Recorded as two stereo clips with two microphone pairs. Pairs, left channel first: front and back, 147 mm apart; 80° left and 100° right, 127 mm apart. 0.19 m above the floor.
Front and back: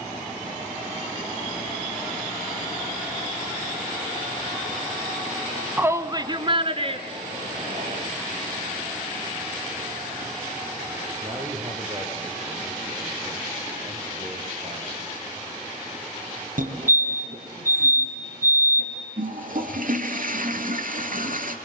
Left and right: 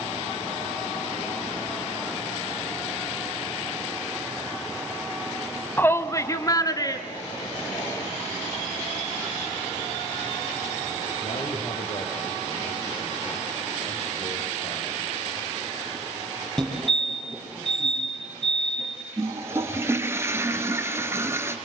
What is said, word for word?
Oh, the humanity! Now you have a breath.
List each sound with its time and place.
5.8 s a shout: 120° left, 1.1 m; by 8.1 s 140° left, 4 m
11.2 s a man speaking: 115° left, 5.5 m
16.6 s a fire alarm: 165° left, 6.5 m
19.2 s a toilet flushing: 170° right, 2.5 m